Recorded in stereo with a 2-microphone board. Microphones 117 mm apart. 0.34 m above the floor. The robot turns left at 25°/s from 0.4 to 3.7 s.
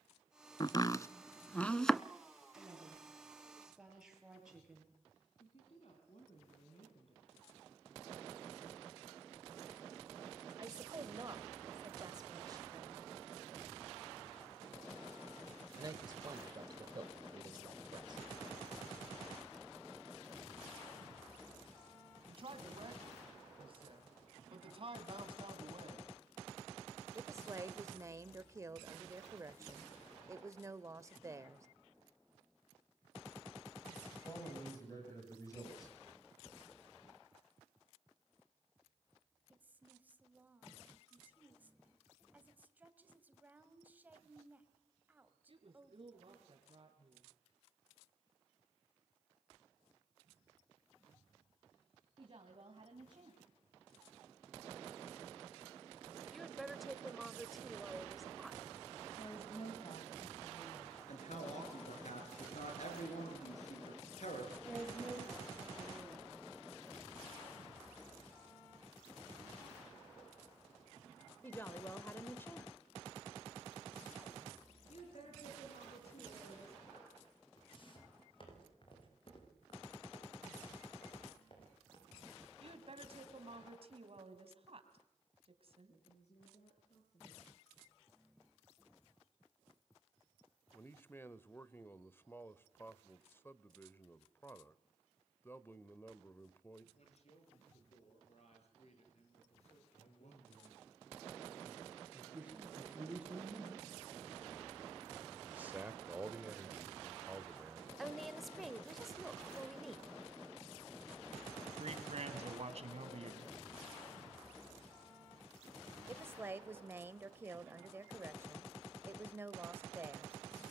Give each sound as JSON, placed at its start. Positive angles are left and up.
{"t": 0.6, "sound": "chopping", "side_deg": 35, "distance_m": 0.6}
{"t": 2.5, "sound": "a woman speaking", "side_deg": -35, "distance_m": 8.0}
{"t": 5.4, "sound": "a woman speaking", "side_deg": 55, "distance_m": 3.5}
{"t": 10.6, "sound": "a woman speaking", "side_deg": -35, "distance_m": 1.4}
{"t": 15.8, "sound": "a man speaking", "side_deg": -35, "distance_m": 1.0}
{"t": 22.3, "sound": "a man speaking", "side_deg": -50, "distance_m": 3.0}
{"t": 27.1, "sound": "a woman speaking", "side_deg": -25, "distance_m": 0.8}
{"t": 34.1, "sound": "a man speaking", "side_deg": 30, "distance_m": 8.5}
{"t": 39.5, "sound": "a woman speaking", "side_deg": -15, "distance_m": 2.5}
{"t": 45.5, "sound": "a woman speaking", "side_deg": -50, "distance_m": 4.5}
{"t": 52.2, "sound": "a woman speaking", "side_deg": -45, "distance_m": 2.5}
{"t": 56.3, "sound": "a woman speaking", "side_deg": 0, "distance_m": 1.1}
{"t": 59.2, "sound": "a woman speaking", "side_deg": 50, "distance_m": 3.0}
{"t": 61.1, "sound": "a man speaking", "side_deg": 75, "distance_m": 5.5}
{"t": 64.7, "sound": "a woman speaking", "side_deg": 5, "distance_m": 8.5}
{"t": 71.4, "sound": "a woman speaking", "side_deg": 20, "distance_m": 1.0}
{"t": 74.9, "sound": "a woman speaking", "side_deg": 60, "distance_m": 6.0}
{"t": 77.6, "sound": "footsteps", "side_deg": 45, "distance_m": 8.5}
{"t": 82.6, "sound": "a woman speaking", "side_deg": -55, "distance_m": 3.0}
{"t": 85.9, "sound": "a woman speaking", "side_deg": 65, "distance_m": 4.5}
{"t": 90.7, "sound": "a man speaking", "side_deg": 20, "distance_m": 1.0}
{"t": 97.0, "sound": "a man speaking", "side_deg": 60, "distance_m": 7.0}
{"t": 99.9, "sound": "a man speaking", "side_deg": 75, "distance_m": 7.0}
{"t": 102.1, "sound": "a man speaking", "side_deg": -10, "distance_m": 7.0}
{"t": 105.4, "sound": "a man speaking", "side_deg": -15, "distance_m": 0.9}
{"t": 108.0, "sound": "a woman speaking", "side_deg": 0, "distance_m": 0.9}
{"t": 111.8, "sound": "a man speaking", "side_deg": -60, "distance_m": 2.5}
{"t": 116.1, "sound": "a woman speaking", "side_deg": -20, "distance_m": 1.1}